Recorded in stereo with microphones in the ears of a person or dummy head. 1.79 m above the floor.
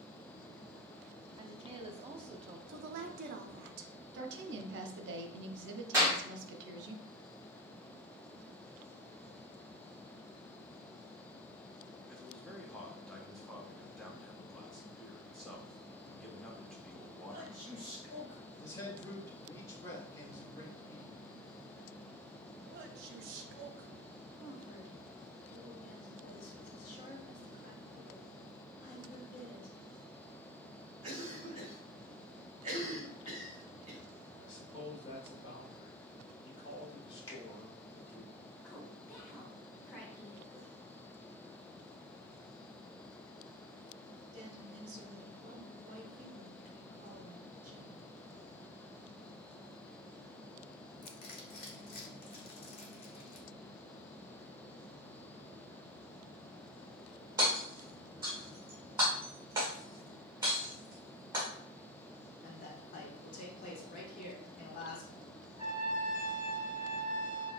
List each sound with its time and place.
1.4 s a woman speaking: 25° right (ahead or behind), 0.5 m
2.7 s a woman speaking: 55° right (ahead or behind), 0.6 m
4.1 s a woman speaking: 65° right (ahead or behind), 0.6 m
5.9 s a clap: 15° right (ahead or behind), 2 m
12.1 s a man speaking: centre (ahead or behind), 0.8 m
17.2 s a man speaking: 5° right (ahead or behind), 1.8 m
18.6 s a man speaking: 20° left (ahead or behind), 0.9 m
22.7 s a man speaking: 60° right (ahead or behind), 0.6 m
24.4 s a woman speaking: 55° left (ahead or behind), 1.6 m
31.0 s a cough: 35° right (ahead or behind), 1.4 m
34.4 s a man speaking: 35° left (ahead or behind), 1.6 m
37.3 s a finger snap: 20° left (ahead or behind), 1.0 m
38.6 s a woman speaking: 15° left (ahead or behind), 1.2 m
44.3 s a woman speaking: 45° right (ahead or behind), 1.1 m
51.0 s crushing: 45° left (ahead or behind), 0.9 m
57.4 s hammering: 20° right (ahead or behind), 1.5 m
62.4 s a woman speaking: 50° left (ahead or behind), 0.7 m
65.6 s a trumpet: 35° right (ahead or behind), 2 m